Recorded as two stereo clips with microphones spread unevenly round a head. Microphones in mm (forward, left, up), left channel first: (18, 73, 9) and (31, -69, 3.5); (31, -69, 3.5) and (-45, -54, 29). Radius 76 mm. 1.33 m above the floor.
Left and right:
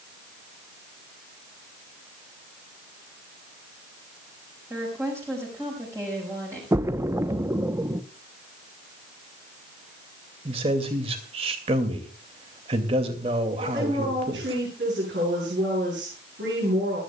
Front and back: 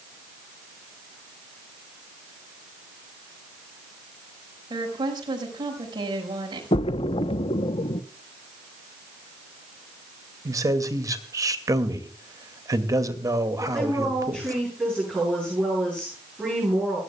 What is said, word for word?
The request was a complicated one. He says he's stony and doesn't know how he'll put... Immoral tree physical as well as free moral.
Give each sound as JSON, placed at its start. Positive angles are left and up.
{"t": 4.7, "sound": "a woman speaking", "azimuth_deg": -160, "distance_m": 5.5}
{"t": 6.7, "sound": "a splash", "azimuth_deg": -15, "distance_m": 0.9}
{"t": 10.4, "sound": "a man speaking", "azimuth_deg": -145, "distance_m": 2.5}
{"t": 13.6, "sound": "a woman speaking", "azimuth_deg": -115, "distance_m": 10.0}